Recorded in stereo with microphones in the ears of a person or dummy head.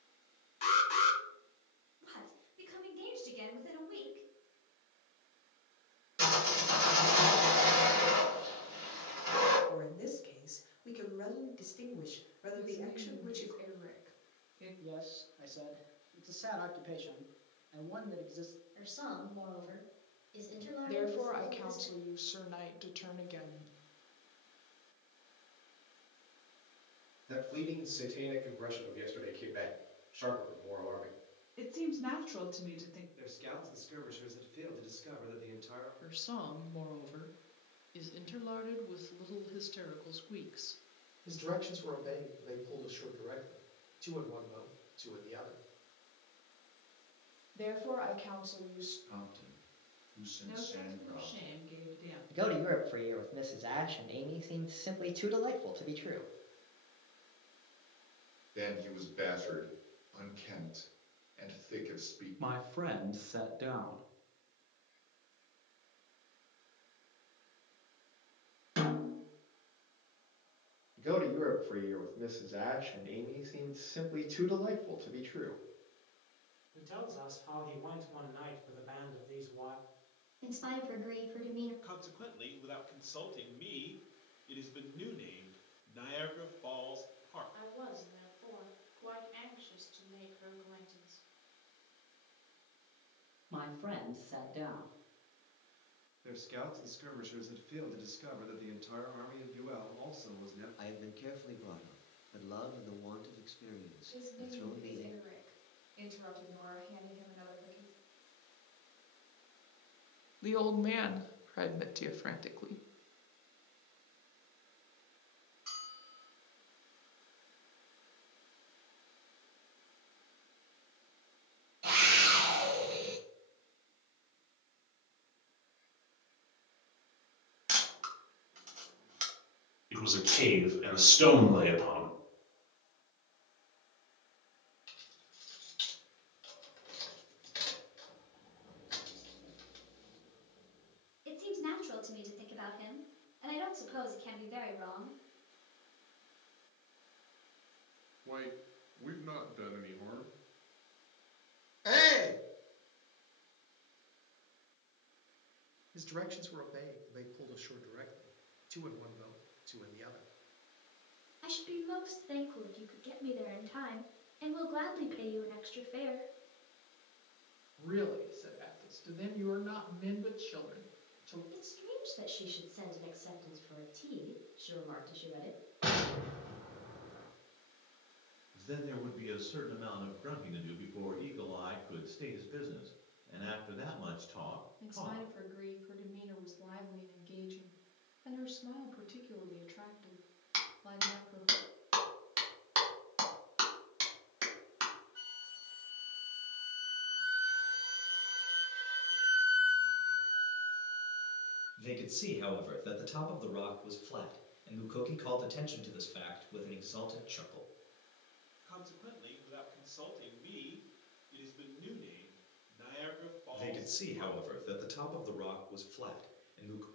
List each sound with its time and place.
0.6 s an alarm: 40° left (ahead or behind), 1.1 m
2.0 s a woman speaking: 70° right (ahead or behind), 1.1 m
6.2 s sawing: 50° right (ahead or behind), 1.6 m
9.7 s a woman speaking: 50° left (ahead or behind), 1.1 m
12.6 s a woman speaking: 45° right (ahead or behind), 0.7 m
14.8 s a man speaking: 65° right (ahead or behind), 0.7 m
18.8 s a woman speaking: 50° right (ahead or behind), 1.9 m
20.9 s a woman speaking: 85° left, 0.7 m
27.3 s a man speaking: 80° right, 1.6 m
31.6 s a woman speaking: 10° right (ahead or behind), 0.6 m
33.2 s a man speaking: 40° right (ahead or behind), 1.6 m
36.0 s a woman speaking: 45° left (ahead or behind), 0.6 m
41.2 s a man speaking: 20° right (ahead or behind), 1.5 m
47.5 s a woman speaking: 10° right (ahead or behind), 1.3 m
49.0 s a man speaking: 55° right (ahead or behind), 1.8 m
50.4 s a woman speaking: 70° right (ahead or behind), 1.2 m
52.3 s a man speaking: 25° right (ahead or behind), 0.5 m
58.5 s a man speaking: 45° right (ahead or behind), 1.8 m
62.4 s a man speaking: 55° right (ahead or behind), 0.5 m
68.8 s a snare drum: 60° right (ahead or behind), 1.0 m
71.0 s a man speaking: 35° right (ahead or behind), 1.2 m
76.7 s a man speaking: 70° right (ahead or behind), 1.4 m
80.4 s a woman speaking: 70° right (ahead or behind), 1.5 m
81.8 s a man speaking: 10° left (ahead or behind), 0.7 m
87.5 s a woman speaking: 60° right (ahead or behind), 1.3 m
93.5 s a man speaking: 40° right (ahead or behind), 1.2 m
96.2 s a man speaking: 65° right (ahead or behind), 0.8 m
100.8 s a man speaking: 55° left (ahead or behind), 0.6 m
104.1 s a woman speaking: 50° right (ahead or behind), 1.8 m
110.4 s a woman speaking: 75° left (ahead or behind), 0.5 m
115.7 s a bell: 50° right (ahead or behind), 1.2 m
121.8 s a scream: 55° right (ahead or behind), 0.9 m
127.7 s a camera shutter: 40° right (ahead or behind), 0.6 m
129.9 s a man speaking: 50° right (ahead or behind), 1.7 m
134.9 s keys jangling: 15° left (ahead or behind), 1.4 m
141.2 s a woman speaking: 80° right, 1.2 m
148.2 s a man speaking: 55° right (ahead or behind), 0.6 m
151.8 s a shout: 25° left (ahead or behind), 0.7 m
155.9 s a man speaking: 60° right (ahead or behind), 0.5 m
161.4 s a woman speaking: 5° right (ahead or behind), 0.8 m
167.8 s a woman speaking: 5° right (ahead or behind), 1.6 m
171.5 s a woman speaking: 85° right, 1.0 m
175.8 s an explosion: 65° right (ahead or behind), 1.6 m
178.5 s a man speaking: 20° right (ahead or behind), 0.6 m
184.8 s a woman speaking: 5° left (ahead or behind), 1.2 m
190.5 s a clap: 75° right (ahead or behind), 0.9 m
195.2 s a flute: 55° right (ahead or behind), 1.7 m
201.8 s a man speaking: 30° left (ahead or behind), 1.8 m
208.7 s a man speaking: 20° right (ahead or behind), 1.2 m
213.5 s a man speaking: 50° left (ahead or behind), 0.8 m